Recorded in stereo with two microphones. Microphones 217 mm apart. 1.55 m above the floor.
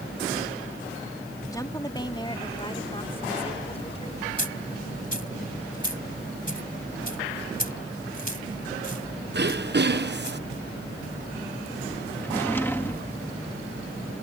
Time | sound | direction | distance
1.5 | a woman speaking | 15° left (ahead or behind) | ?
4.4 | a dropped coin | 35° left (ahead or behind) | ?
9.3 | throat clearing | 50° right (ahead or behind) | ?
12.2 | a drawer | 10° left (ahead or behind) | ?